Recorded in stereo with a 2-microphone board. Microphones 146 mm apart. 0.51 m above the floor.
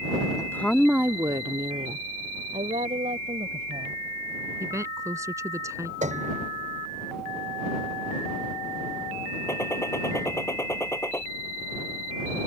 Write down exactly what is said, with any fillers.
Upon my word, Amelia, I rather like the look of her. He bent closer to the tent.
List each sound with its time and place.
0.4 s a woman speaking: 25° left (ahead or behind); by 4.0 s 60° right (ahead or behind)
4.6 s a woman speaking: 20° right (ahead or behind)
6.0 s a piano: 55° right (ahead or behind)
9.5 s a gunshot: 20° left (ahead or behind)